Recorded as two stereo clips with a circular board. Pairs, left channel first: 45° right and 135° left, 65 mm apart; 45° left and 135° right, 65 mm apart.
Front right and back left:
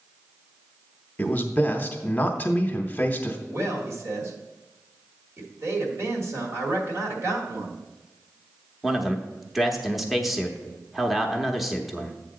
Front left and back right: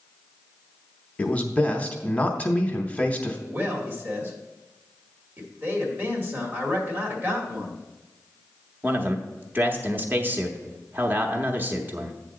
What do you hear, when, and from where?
1.2 s a man speaking: 5° right, 0.9 m
3.5 s a man speaking: 175° left, 1.9 m
8.8 s a man speaking: 135° right, 0.9 m